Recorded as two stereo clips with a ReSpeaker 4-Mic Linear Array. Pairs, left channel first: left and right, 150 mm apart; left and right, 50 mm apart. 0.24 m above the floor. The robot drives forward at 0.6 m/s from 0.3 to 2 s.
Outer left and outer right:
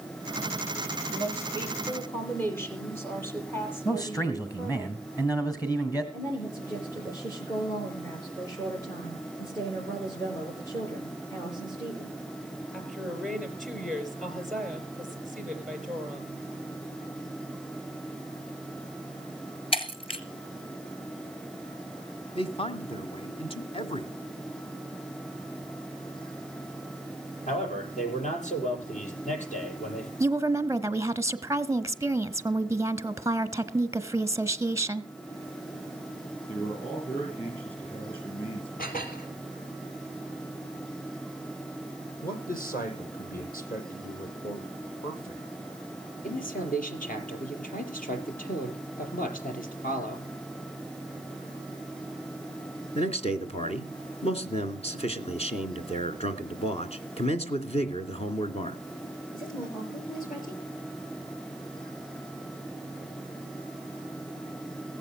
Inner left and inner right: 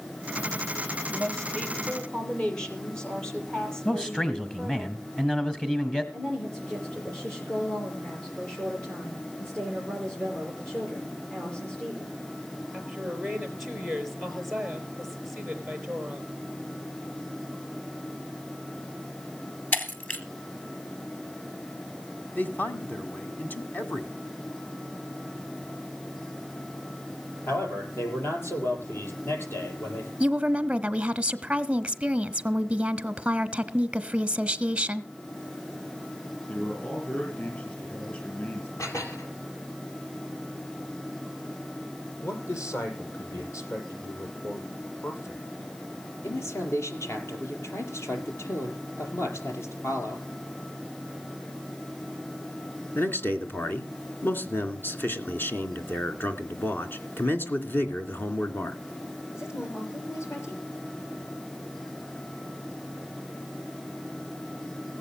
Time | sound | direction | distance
1.1 | a woman speaking | 20° left (ahead or behind) | 6 m
3.9 | a man speaking | 25° left (ahead or behind) | 1.6 m
6.1 | a woman speaking | 20° left (ahead or behind) | 5 m
12.7 | a woman speaking | centre (ahead or behind) | 5.5 m
19.7 | breaking glass | 40° left (ahead or behind) | 2 m
22.4 | a man speaking | 40° left (ahead or behind) | 1.5 m
27.5 | a man speaking | 55° left (ahead or behind) | 7.5 m
30.2 | a woman speaking | 20° right (ahead or behind) | 1.1 m
36.5 | a man speaking | 40° left (ahead or behind) | 5 m
38.8 | dishes clattering | 80° left | 4 m
42.2 | a man speaking | 75° left (ahead or behind) | 7 m
46.2 | a man speaking | 70° left (ahead or behind) | 5 m
53.0 | a man speaking | 45° left (ahead or behind) | 2.5 m
59.3 | a woman speaking | 70° left (ahead or behind) | 5.5 m